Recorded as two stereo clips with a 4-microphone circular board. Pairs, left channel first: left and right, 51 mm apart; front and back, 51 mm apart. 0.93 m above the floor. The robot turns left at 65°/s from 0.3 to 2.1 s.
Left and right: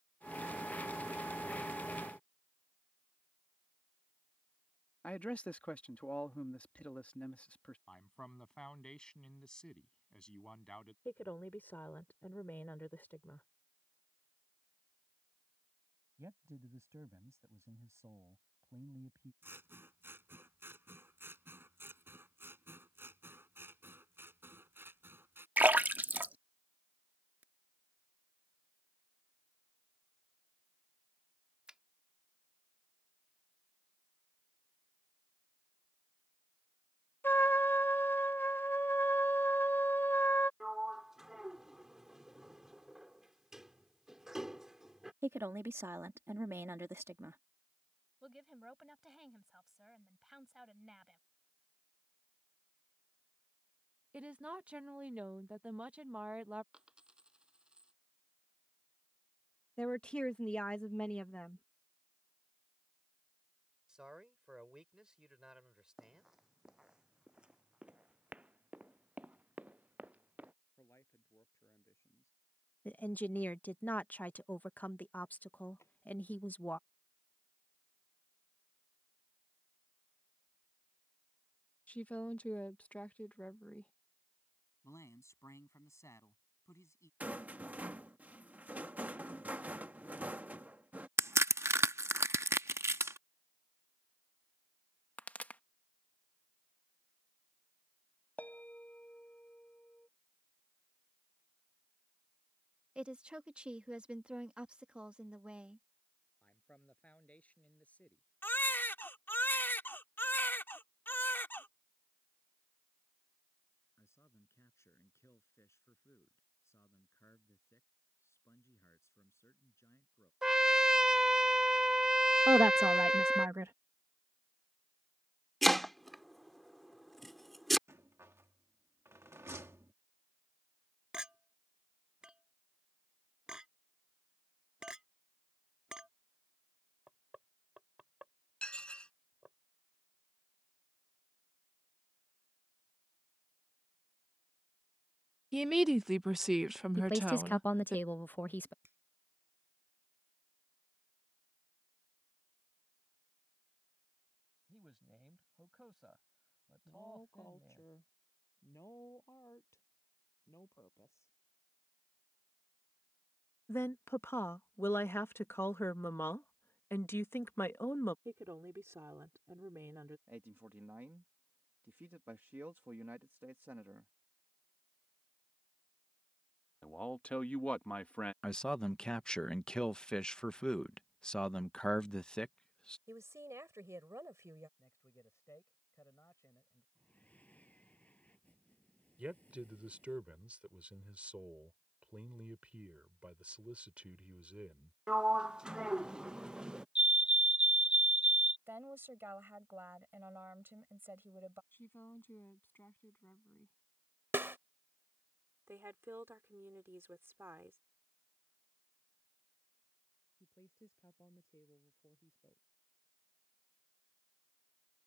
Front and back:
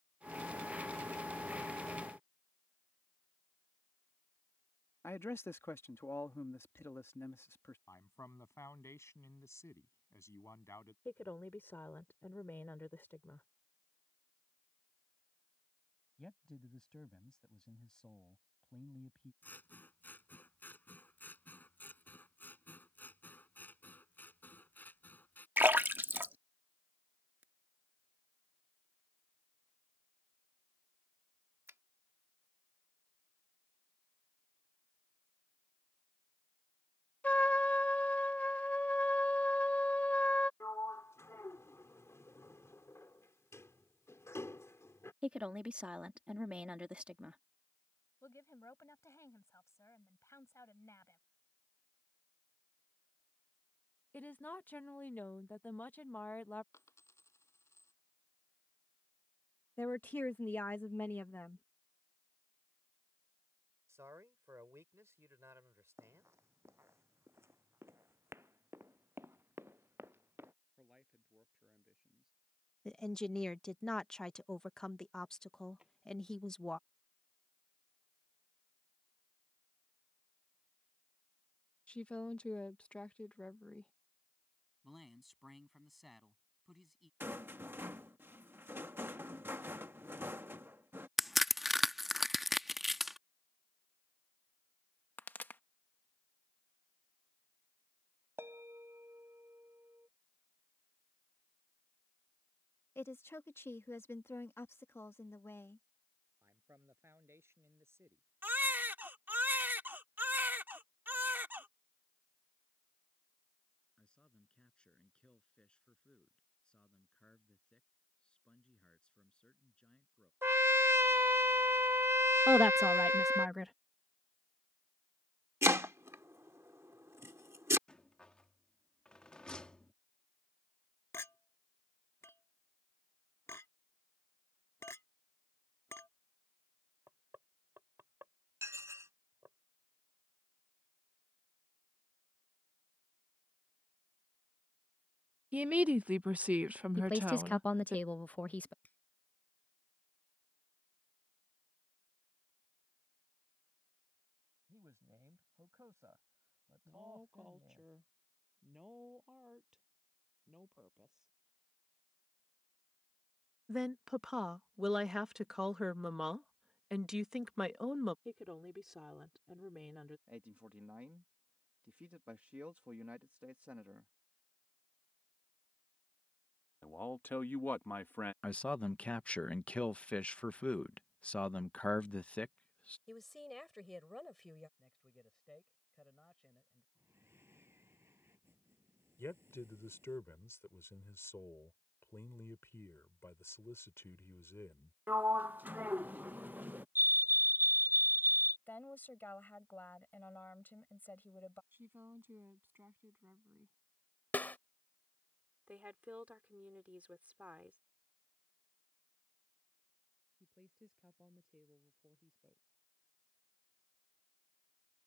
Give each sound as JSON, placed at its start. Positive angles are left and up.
{"t": 5.0, "sound": "a man speaking", "azimuth_deg": 30}
{"t": 7.9, "sound": "a man speaking", "azimuth_deg": 15}
{"t": 11.1, "sound": "a woman speaking", "azimuth_deg": 40}
{"t": 16.2, "sound": "a man speaking", "azimuth_deg": -75}
{"t": 19.4, "sound": "scissors", "azimuth_deg": -50}
{"t": 25.6, "sound": "a splash", "azimuth_deg": -135}
{"t": 31.7, "sound": "a finger snap", "azimuth_deg": -160}
{"t": 37.2, "sound": "a trumpet", "azimuth_deg": 55}
{"t": 40.6, "sound": "a sliding door", "azimuth_deg": -10}
{"t": 45.2, "sound": "a woman speaking", "azimuth_deg": -115}
{"t": 48.2, "sound": "a woman speaking", "azimuth_deg": -5}
{"t": 54.1, "sound": "a woman speaking", "azimuth_deg": -35}
{"t": 56.7, "sound": "a dropped coin", "azimuth_deg": -20}
{"t": 59.8, "sound": "a woman speaking", "azimuth_deg": 30}
{"t": 63.9, "sound": "a man speaking", "azimuth_deg": -165}
{"t": 66.0, "sound": "running footsteps", "azimuth_deg": -175}
{"t": 70.8, "sound": "a man speaking", "azimuth_deg": 105}
{"t": 72.8, "sound": "a woman speaking", "azimuth_deg": 70}
{"t": 75.8, "sound": "a drawer", "azimuth_deg": 110}
{"t": 81.9, "sound": "a woman speaking", "azimuth_deg": 50}
{"t": 84.8, "sound": "a man speaking", "azimuth_deg": 90}
{"t": 87.2, "sound": "a rattle", "azimuth_deg": -145}
{"t": 91.2, "sound": "a crack", "azimuth_deg": -95}
{"t": 95.2, "sound": "a pop", "azimuth_deg": 40}
{"t": 98.4, "sound": "a bell", "azimuth_deg": 145}
{"t": 103.0, "sound": "a woman speaking", "azimuth_deg": -20}
{"t": 106.4, "sound": "a man speaking", "azimuth_deg": 150}
{"t": 108.4, "sound": "a baby crying", "azimuth_deg": 135}
{"t": 114.0, "sound": "a man speaking", "azimuth_deg": 70}
{"t": 120.4, "sound": "a trumpet", "azimuth_deg": -165}
{"t": 122.5, "sound": "a woman speaking", "azimuth_deg": -95}
{"t": 125.6, "sound": "chopping", "azimuth_deg": 180}
{"t": 127.9, "sound": "a rattle", "azimuth_deg": -70}
{"t": 131.1, "sound": "a clink", "azimuth_deg": -15}
{"t": 137.1, "sound": "knocking", "azimuth_deg": -155}
{"t": 138.6, "sound": "dishes clattering", "azimuth_deg": 160}
{"t": 145.5, "sound": "a woman speaking", "azimuth_deg": -170}
{"t": 147.0, "sound": "a woman speaking", "azimuth_deg": 50}
{"t": 148.8, "sound": "a finger snap", "azimuth_deg": -55}
{"t": 154.7, "sound": "a man speaking", "azimuth_deg": -175}
{"t": 156.8, "sound": "a woman speaking", "azimuth_deg": 100}
{"t": 163.7, "sound": "a woman speaking", "azimuth_deg": 100}
{"t": 168.2, "sound": "a woman speaking", "azimuth_deg": -100}
{"t": 170.3, "sound": "a man speaking", "azimuth_deg": -125}
{"t": 176.8, "sound": "a man speaking", "azimuth_deg": 35}
{"t": 178.4, "sound": "a man speaking", "azimuth_deg": 35}
{"t": 183.1, "sound": "a woman speaking", "azimuth_deg": -85}
{"t": 184.8, "sound": "a man speaking", "azimuth_deg": 75}
{"t": 186.9, "sound": "breathing", "azimuth_deg": 150}
{"t": 189.2, "sound": "a man speaking", "azimuth_deg": -25}
{"t": 195.1, "sound": "a sliding door", "azimuth_deg": -155}
{"t": 196.9, "sound": "a fire alarm", "azimuth_deg": -160}
{"t": 198.7, "sound": "a woman speaking", "azimuth_deg": -50}
{"t": 201.7, "sound": "a woman speaking", "azimuth_deg": 135}
{"t": 204.3, "sound": "a snare drum", "azimuth_deg": -50}
{"t": 205.7, "sound": "a woman speaking", "azimuth_deg": -125}
{"t": 210.4, "sound": "a woman speaking", "azimuth_deg": 100}